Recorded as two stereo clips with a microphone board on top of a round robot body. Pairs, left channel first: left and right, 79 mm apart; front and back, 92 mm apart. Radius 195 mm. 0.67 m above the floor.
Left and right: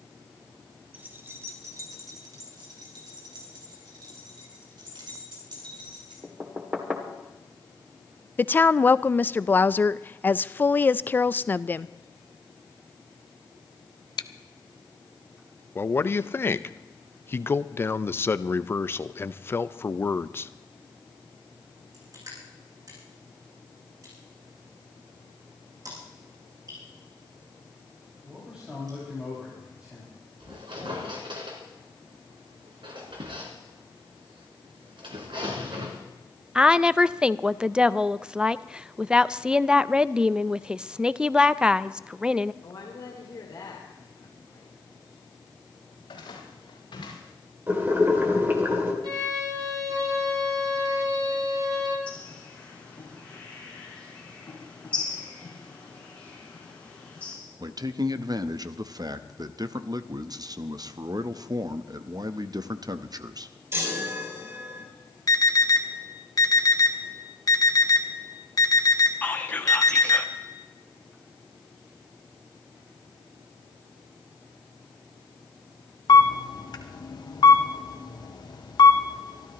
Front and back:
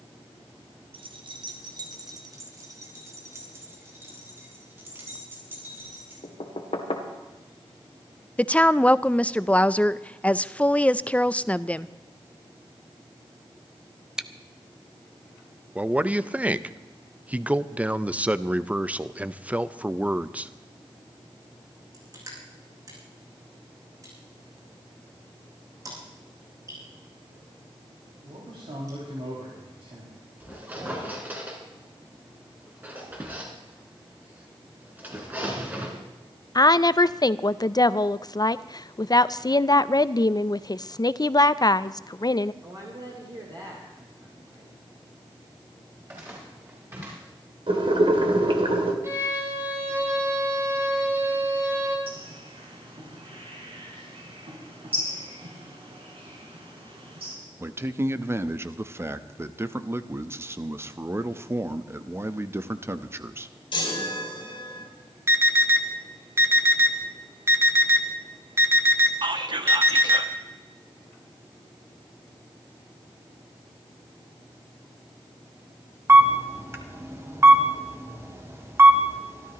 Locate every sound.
0.9 s keys jangling: 160° right, 1.6 m; by 6.1 s 110° right, 7 m
6.2 s knocking: 15° right, 2.5 m
8.4 s a woman speaking: 60° left, 0.7 m
14.2 s chewing: 95° left, 0.8 m
15.8 s a man speaking: 115° left, 0.8 m
21.9 s crushing: 130° right, 7.5 m
28.2 s a man speaking: 165° right, 5.5 m
30.4 s a squeak: 110° right, 2.5 m
36.5 s a woman speaking: 15° right, 0.7 m
42.6 s a woman speaking: 135° left, 3.5 m
45.9 s footsteps: 115° left, 6 m
47.7 s boiling: 155° right, 2.5 m
49.0 s a violin: 120° right, 4 m
52.1 s a bird: 165° left, 4.5 m
57.6 s a man speaking: 120° right, 1.0 m
63.7 s a chime: 35° right, 7 m
65.3 s an alarm: 120° left, 2 m
69.2 s whispering: 155° left, 1.8 m
76.1 s a camera shutter: 115° left, 2 m